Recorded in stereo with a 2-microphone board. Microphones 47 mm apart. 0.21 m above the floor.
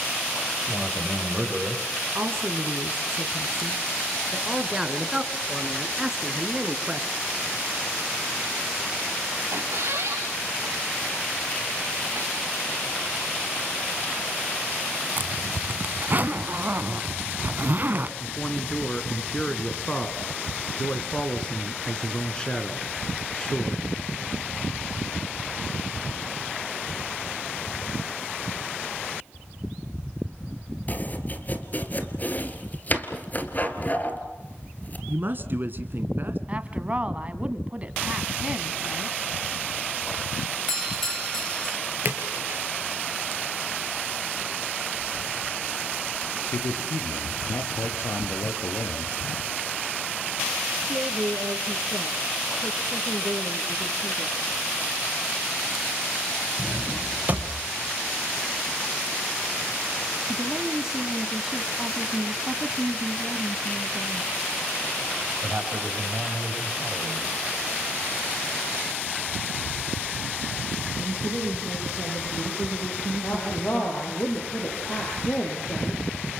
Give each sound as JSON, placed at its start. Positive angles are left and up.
{"t": 0.7, "sound": "a man speaking", "side_deg": 5, "distance_m": 8.5}
{"t": 2.1, "sound": "a woman speaking", "side_deg": -55, "distance_m": 2.5}
{"t": 4.3, "sound": "a man speaking", "side_deg": -10, "distance_m": 3.0}
{"t": 9.5, "sound": "a squeak", "side_deg": -70, "distance_m": 7.0}
{"t": 15.2, "sound": "a zipper", "side_deg": -45, "distance_m": 1.3}
{"t": 18.2, "sound": "a man speaking", "side_deg": 20, "distance_m": 2.5}
{"t": 30.9, "sound": "chopping", "side_deg": 35, "distance_m": 2.5}
{"t": 35.1, "sound": "a man speaking", "side_deg": -45, "distance_m": 1.9}
{"t": 36.5, "sound": "a woman speaking", "side_deg": -30, "distance_m": 1.9}
{"t": 40.7, "sound": "a doorbell", "side_deg": 10, "distance_m": 5.0}
{"t": 42.0, "sound": "a splash", "side_deg": -40, "distance_m": 5.0}
{"t": 46.5, "sound": "a man speaking", "side_deg": 60, "distance_m": 4.0}
{"t": 50.8, "sound": "a woman speaking", "side_deg": -65, "distance_m": 3.5}
{"t": 56.6, "sound": "a drawer", "side_deg": -35, "distance_m": 3.5}
{"t": 60.3, "sound": "a woman speaking", "side_deg": -10, "distance_m": 1.2}
{"t": 65.4, "sound": "a man speaking", "side_deg": -25, "distance_m": 8.0}
{"t": 71.0, "sound": "a woman speaking", "side_deg": 45, "distance_m": 8.0}
{"t": 73.2, "sound": "a woman speaking", "side_deg": 50, "distance_m": 6.5}